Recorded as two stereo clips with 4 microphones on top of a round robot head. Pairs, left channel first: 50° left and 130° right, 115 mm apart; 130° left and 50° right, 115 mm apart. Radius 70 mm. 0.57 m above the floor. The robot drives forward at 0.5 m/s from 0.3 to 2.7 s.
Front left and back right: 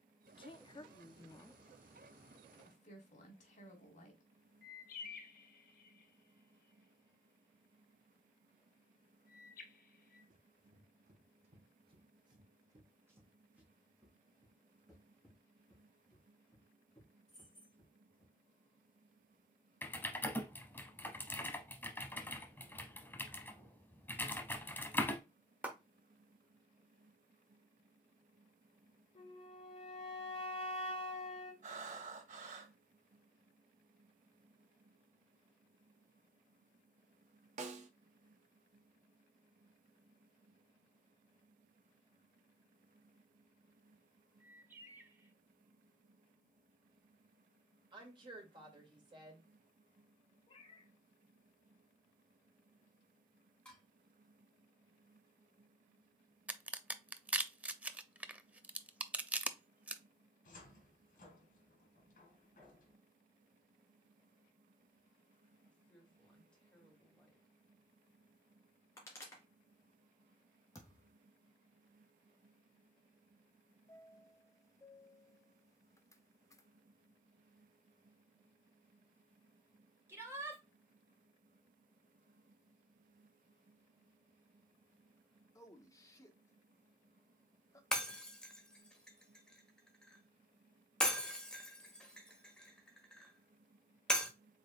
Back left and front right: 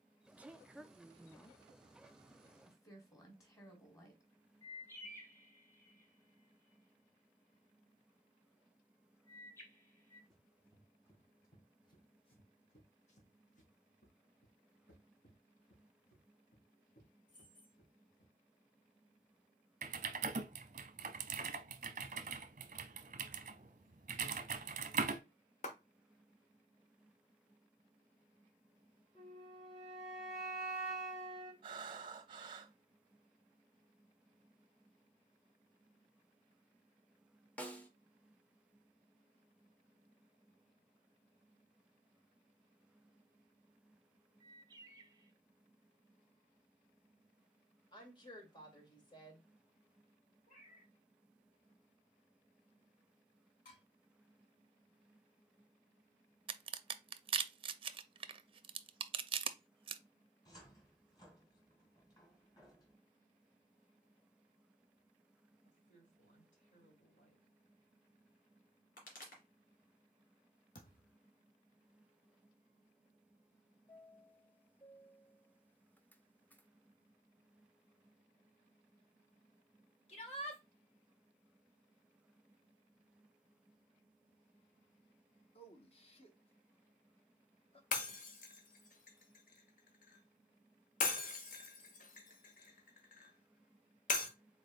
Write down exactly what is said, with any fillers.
It can't hurt you, you know. A fearful and terrible light. I'm cured, Father, he said. Fearful and terrible light. Holy shit.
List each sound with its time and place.
0.3 s a woman speaking: 25° left, 0.9 m; by 1.6 s 100° left, 0.6 m
2.6 s a woman speaking: 65° left, 2.5 m
4.6 s a bird: 60° left, 1.2 m
10.3 s running footsteps: 145° right, 1.7 m; by 18.3 s 120° left, 4 m
17.3 s keys jangling: 110° left, 4 m
19.8 s typing on a keyboard: 25° right, 0.6 m
25.6 s a clap: 150° left, 1.3 m
29.1 s a flute: 85° left, 2.5 m
31.6 s breathing: 100° right, 1.1 m
37.6 s a snare drum: 150° right, 1.1 m
44.4 s a bird: 70° right, 0.7 m
47.9 s a woman speaking: straight behind, 2.5 m
50.5 s a cat meowing: 100° left, 1.3 m
53.6 s dishes clattering: 130° left, 3.5 m
56.5 s a crack: 55° right, 0.6 m
60.5 s a cupboard door: 70° left, 2 m
65.7 s a woman speaking: 130° left, 3.5 m
69.0 s a pop: 120° left, 2.5 m
70.8 s a thud: 115° left, 1.6 m
73.9 s a chime: 70° left, 0.8 m
80.1 s a shout: 165° left, 3 m
85.5 s a man speaking: 110° left, 1.2 m
87.9 s breaking glass: 135° left, 1.2 m